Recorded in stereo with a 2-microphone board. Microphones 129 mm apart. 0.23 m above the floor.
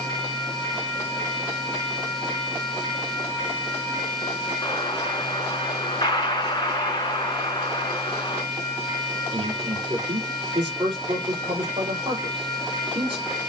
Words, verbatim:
In eighteen fifty, his first book was published by the Harpers, Kingston.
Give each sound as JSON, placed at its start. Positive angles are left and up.
{"t": 4.6, "sound": "an explosion", "side_deg": 35, "distance_m": 3.0}
{"t": 9.3, "sound": "a man speaking", "side_deg": -45, "distance_m": 6.5}